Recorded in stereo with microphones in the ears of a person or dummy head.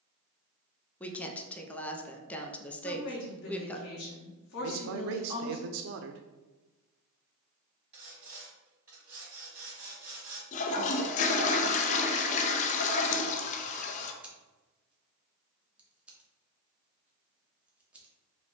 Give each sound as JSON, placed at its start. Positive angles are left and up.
{"t": 1.0, "sound": "a woman speaking", "side_deg": 10, "distance_m": 0.6}
{"t": 2.8, "sound": "a woman speaking", "side_deg": 65, "distance_m": 1.5}
{"t": 4.6, "sound": "a man speaking", "side_deg": -65, "distance_m": 0.5}
{"t": 7.9, "sound": "sawing", "side_deg": -15, "distance_m": 1.9}
{"t": 10.5, "sound": "a toilet flushing", "side_deg": 40, "distance_m": 0.5}
{"t": 14.2, "sound": "scissors", "side_deg": -10, "distance_m": 1.1}